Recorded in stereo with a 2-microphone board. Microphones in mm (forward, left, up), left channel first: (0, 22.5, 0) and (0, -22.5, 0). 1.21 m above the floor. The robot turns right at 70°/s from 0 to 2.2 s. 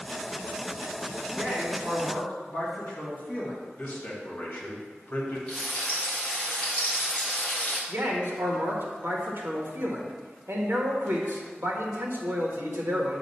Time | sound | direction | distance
1.3 | a man speaking | 20° right | 1.9 m
3.8 | a man speaking | 35° left (ahead or behind) | 1.8 m
5.5 | frying | 25° left (ahead or behind) | 2.0 m
7.9 | a man speaking | 55° right (ahead or behind) | 1.2 m